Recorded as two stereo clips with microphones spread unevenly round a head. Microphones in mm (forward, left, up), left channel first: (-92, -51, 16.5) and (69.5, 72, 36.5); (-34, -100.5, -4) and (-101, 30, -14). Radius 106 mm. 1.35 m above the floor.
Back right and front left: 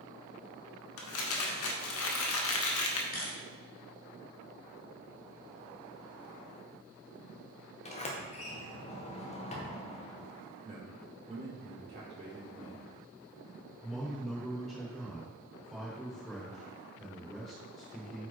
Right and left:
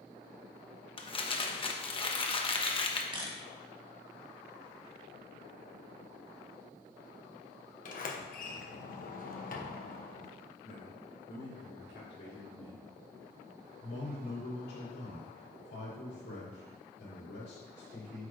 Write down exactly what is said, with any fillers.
Among the number which I got, five were fresh, and the rest stinking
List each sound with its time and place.
1.0 s crumpling: 115° right, 1.3 m
3.1 s a camera shutter: 175° left, 2.5 m
7.8 s a sliding door: 85° right, 1.4 m
10.6 s a man speaking: 20° right, 3.5 m
13.8 s a man speaking: 55° right, 4 m